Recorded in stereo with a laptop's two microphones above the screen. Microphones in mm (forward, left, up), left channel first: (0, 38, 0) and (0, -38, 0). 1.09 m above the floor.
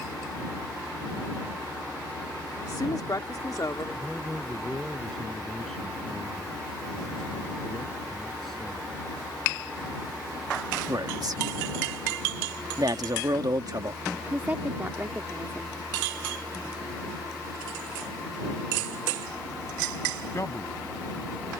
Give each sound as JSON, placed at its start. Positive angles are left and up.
{"t": 2.6, "sound": "a woman speaking", "side_deg": 50}
{"t": 4.0, "sound": "a man speaking", "side_deg": 5}
{"t": 10.9, "sound": "a man speaking", "side_deg": -55}
{"t": 14.3, "sound": "a woman speaking", "side_deg": -25}
{"t": 20.3, "sound": "a man speaking", "side_deg": 35}